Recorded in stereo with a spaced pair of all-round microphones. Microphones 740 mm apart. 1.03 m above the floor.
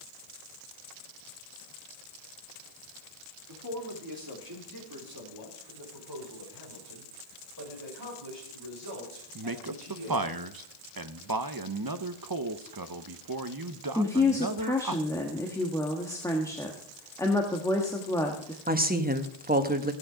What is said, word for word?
The form of the assumption differed somewhat from the proposal of Hamilton, but it accomplished the result. Make up the fires and buy another coal scuttle before you dot Infuse with passion, then, if you will, this friendship, and let the voice of love... I see him, faltered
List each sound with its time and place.
3.5 s a man speaking: 25° right (ahead or behind), 3 m; by 10.3 s 35° right (ahead or behind), 7 m
9.3 s a man speaking: 30° right (ahead or behind), 0.8 m
13.9 s a woman speaking: 5° left (ahead or behind), 1.3 m
18.7 s a woman speaking: 15° right (ahead or behind), 1.1 m